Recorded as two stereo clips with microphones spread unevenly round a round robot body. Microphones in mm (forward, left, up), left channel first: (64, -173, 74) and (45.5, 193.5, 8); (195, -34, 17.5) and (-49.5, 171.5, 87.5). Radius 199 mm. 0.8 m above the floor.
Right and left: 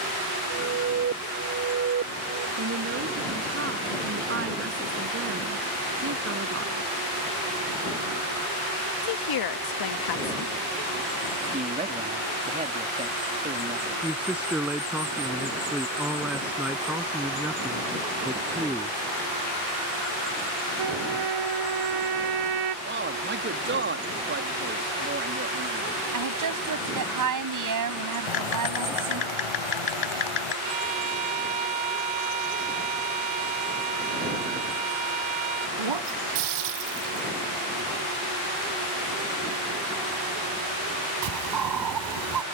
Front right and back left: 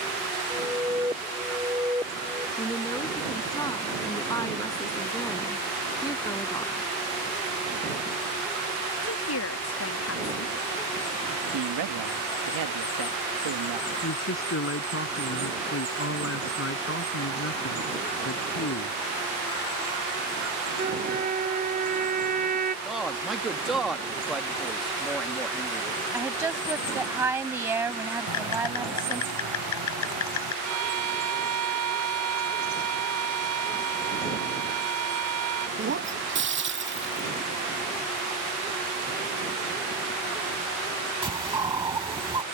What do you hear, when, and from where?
0.5 s an alarm: 50° left
2.6 s a woman speaking: 40° left
9.0 s a woman speaking: 65° right
11.5 s a man speaking: 155° left
14.0 s a man speaking: 5° left
20.8 s a trumpet: 80° left
22.9 s a man speaking: 45° left
26.1 s a woman speaking: 60° left
28.3 s typing on a keyboard: 80° right
30.6 s a violin: 110° left
35.8 s breaking glass: 90° left
41.2 s a bird: 65° left